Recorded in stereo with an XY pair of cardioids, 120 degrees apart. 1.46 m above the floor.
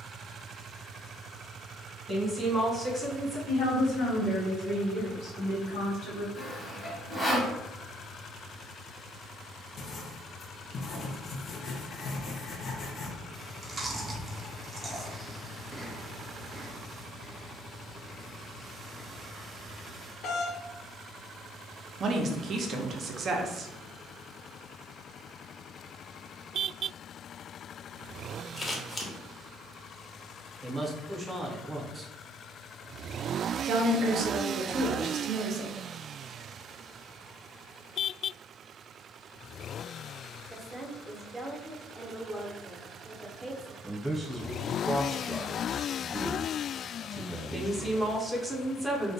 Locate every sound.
2.1 s a woman speaking: 10° right, 0.9 m
3.5 s a woman speaking: 70° left, 1.0 m
6.3 s sawing: straight ahead, 0.8 m
9.8 s writing: 40° left, 0.5 m
13.3 s chewing: 25° right, 0.5 m
20.2 s a doorbell: 60° left, 0.7 m
22.0 s a woman speaking: 45° right, 0.5 m
28.6 s scissors: 20° left, 0.6 m
30.6 s a man speaking: 15° right, 0.7 m
33.6 s a woman speaking: 60° right, 0.6 m
40.5 s a woman speaking: 15° right, 0.7 m
43.8 s a man speaking: 20° right, 0.9 m
47.5 s a woman speaking: 15° right, 0.6 m